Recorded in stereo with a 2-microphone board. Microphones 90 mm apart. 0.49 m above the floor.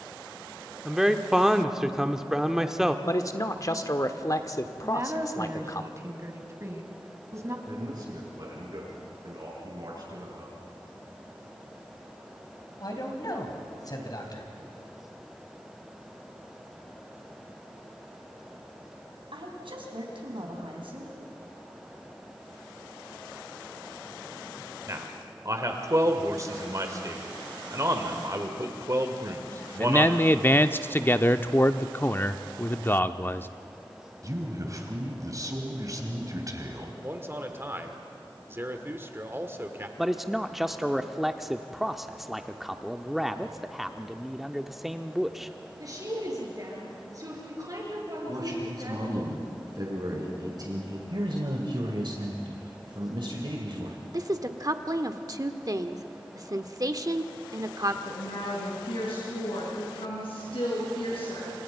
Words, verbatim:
I'm very fond of Sir Thomas Browne myself. But it's not just a reflexive process like a cup painter. Then the smith let him go, and off he marched to the hut. I don't know, said the doctor. I just went to Mullins. Now, I have twelve horses in my stable, and on them I will put twelve grooms. And then they advanced together toward the corner where the dog was. You have freed the soldiers with your tail. Once on a time, Zarathustra also captured. But it's not just a reflexive process like a couple of rabbits that happen to meet under the same bush. The shield isn't down, so if you climb up on the Washington Monument, February eighteenth. Here's another curious note from Mister Davies' work. This is the coupling of two things, a sensation and a cognitive. Now the fierce war becomes still fiercer.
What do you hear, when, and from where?
0.8 s a man speaking: 5° right (ahead or behind), 1.1 m
3.0 s a man speaking: 40° left (ahead or behind), 1.3 m
4.8 s a woman speaking: 35° right (ahead or behind), 3 m
7.7 s a man speaking: 50° right (ahead or behind), 6.5 m
12.8 s a man speaking: 45° left (ahead or behind), 3.5 m
19.3 s a woman speaking: 70° right (ahead or behind), 4.5 m
24.9 s a man speaking: 35° right (ahead or behind), 1.7 m
29.8 s a man speaking: 25° left (ahead or behind), 0.7 m
34.2 s a man speaking: 40° right (ahead or behind), 3 m
37.0 s a man speaking: 25° right (ahead or behind), 1.8 m
40.0 s a man speaking: centre (ahead or behind), 0.8 m
45.8 s a woman speaking: 40° right (ahead or behind), 6.5 m
48.3 s a man speaking: 45° right (ahead or behind), 6 m
51.1 s a man speaking: 60° right (ahead or behind), 2.5 m
54.1 s a woman speaking: 40° right (ahead or behind), 1.2 m
58.0 s a woman speaking: 80° left, 5.5 m